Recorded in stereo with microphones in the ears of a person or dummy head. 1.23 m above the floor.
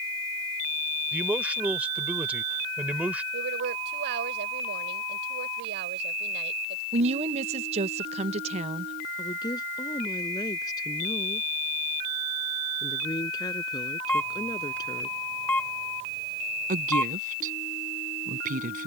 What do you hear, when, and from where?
1.1 s a man speaking: 10° right (ahead or behind)
3.3 s a woman speaking: 65° right (ahead or behind)
6.9 s a woman speaking: 35° right (ahead or behind)
9.2 s a woman speaking: 20° left (ahead or behind)
14.1 s a camera shutter: 5° left (ahead or behind)
16.7 s a woman speaking: 45° right (ahead or behind)